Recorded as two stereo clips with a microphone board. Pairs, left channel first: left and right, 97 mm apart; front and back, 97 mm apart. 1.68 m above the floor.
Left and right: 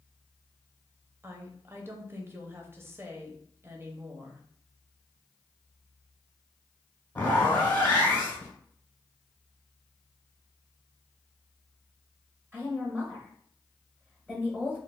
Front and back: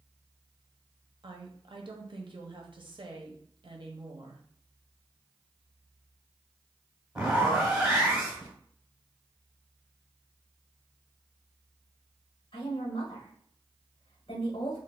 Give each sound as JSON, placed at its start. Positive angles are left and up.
{"t": 1.2, "sound": "a woman speaking", "azimuth_deg": -155, "distance_m": 0.9}
{"t": 7.2, "sound": "a zipper", "azimuth_deg": 125, "distance_m": 1.4}
{"t": 12.5, "sound": "a woman speaking", "azimuth_deg": -20, "distance_m": 1.5}